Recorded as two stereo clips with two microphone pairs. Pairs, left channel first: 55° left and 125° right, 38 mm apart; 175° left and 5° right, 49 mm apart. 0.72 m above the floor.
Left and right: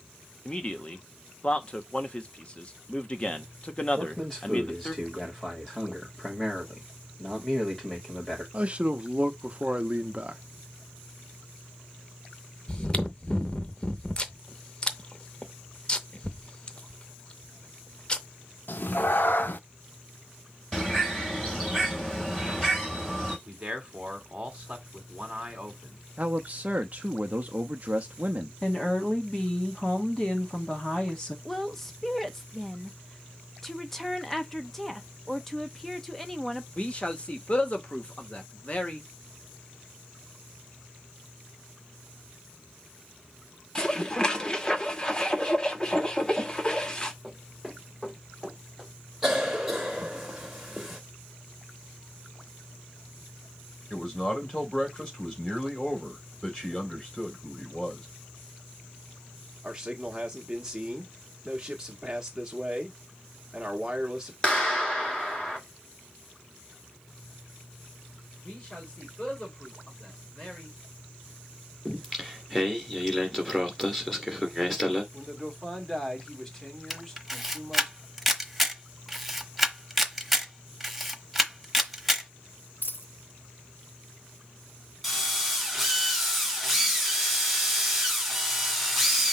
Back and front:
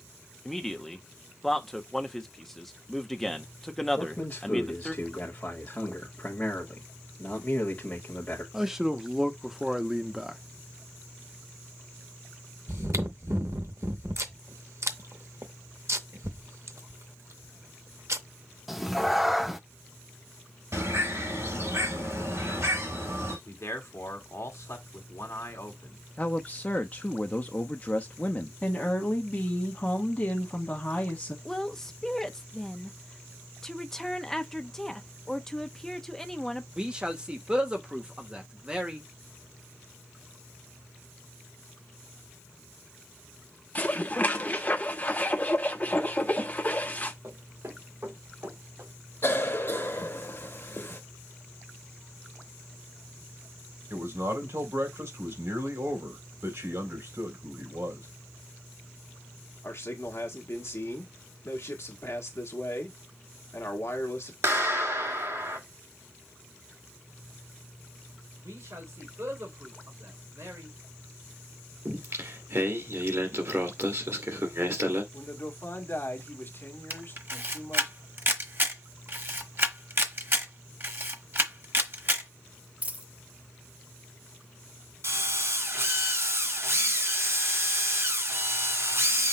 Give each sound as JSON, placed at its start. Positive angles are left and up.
{"t": 0.5, "sound": "a man speaking", "azimuth_deg": 95, "distance_m": 0.8}
{"t": 3.9, "sound": "a man speaking", "azimuth_deg": 130, "distance_m": 1.3}
{"t": 8.5, "sound": "a man speaking", "azimuth_deg": -90, "distance_m": 0.7}
{"t": 12.7, "sound": "chewing", "azimuth_deg": -10, "distance_m": 0.6}
{"t": 18.7, "sound": "a cat meowing", "azimuth_deg": 80, "distance_m": 0.5}
{"t": 20.7, "sound": "a bird", "azimuth_deg": -20, "distance_m": 3.5}
{"t": 23.5, "sound": "a man speaking", "azimuth_deg": 170, "distance_m": 1.7}
{"t": 26.2, "sound": "a man speaking", "azimuth_deg": -150, "distance_m": 0.6}
{"t": 28.6, "sound": "a woman speaking", "azimuth_deg": 115, "distance_m": 1.3}
{"t": 31.4, "sound": "a woman speaking", "azimuth_deg": 120, "distance_m": 0.6}
{"t": 36.8, "sound": "a man speaking", "azimuth_deg": 50, "distance_m": 0.9}
{"t": 43.8, "sound": "dishes clattering", "azimuth_deg": 120, "distance_m": 0.8}
{"t": 47.2, "sound": "footsteps", "azimuth_deg": -30, "distance_m": 4.0}
{"t": 49.2, "sound": "a cough", "azimuth_deg": 150, "distance_m": 1.6}
{"t": 53.9, "sound": "a man speaking", "azimuth_deg": -15, "distance_m": 3.0}
{"t": 59.6, "sound": "a man speaking", "azimuth_deg": 160, "distance_m": 1.4}
{"t": 64.4, "sound": "a clap", "azimuth_deg": -10, "distance_m": 2.0}
{"t": 68.5, "sound": "a man speaking", "azimuth_deg": -10, "distance_m": 3.0}
{"t": 71.8, "sound": "singing", "azimuth_deg": -25, "distance_m": 1.8}
{"t": 75.1, "sound": "a man speaking", "azimuth_deg": 135, "distance_m": 1.5}
{"t": 76.9, "sound": "a camera shutter", "azimuth_deg": -40, "distance_m": 0.8}
{"t": 82.8, "sound": "a dropped coin", "azimuth_deg": 50, "distance_m": 0.6}
{"t": 85.0, "sound": "a drill", "azimuth_deg": -30, "distance_m": 2.5}